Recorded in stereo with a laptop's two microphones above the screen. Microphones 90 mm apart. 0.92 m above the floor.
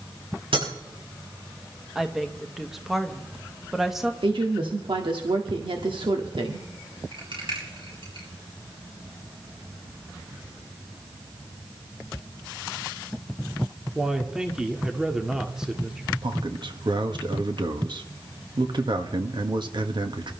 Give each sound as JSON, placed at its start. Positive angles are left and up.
{"t": 0.5, "sound": "breaking glass", "side_deg": -75, "distance_m": 9.0}
{"t": 1.9, "sound": "a woman speaking", "side_deg": -5, "distance_m": 1.0}
{"t": 4.2, "sound": "a woman speaking", "side_deg": -70, "distance_m": 1.7}
{"t": 7.1, "sound": "a rattle", "side_deg": -70, "distance_m": 7.5}
{"t": 13.9, "sound": "a man speaking", "side_deg": -10, "distance_m": 1.7}
{"t": 16.2, "sound": "a man speaking", "side_deg": -60, "distance_m": 1.6}